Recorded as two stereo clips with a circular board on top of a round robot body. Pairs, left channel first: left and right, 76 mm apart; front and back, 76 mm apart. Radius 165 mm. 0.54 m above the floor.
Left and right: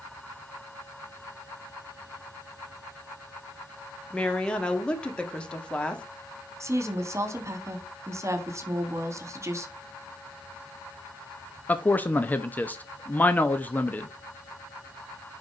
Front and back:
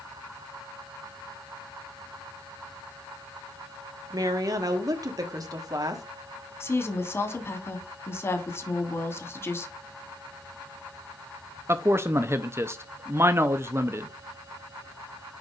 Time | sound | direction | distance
4.1 | a woman speaking | 165° left | 1.8 m
6.6 | a woman speaking | 50° right | 1.8 m
11.7 | a man speaking | 145° left | 0.8 m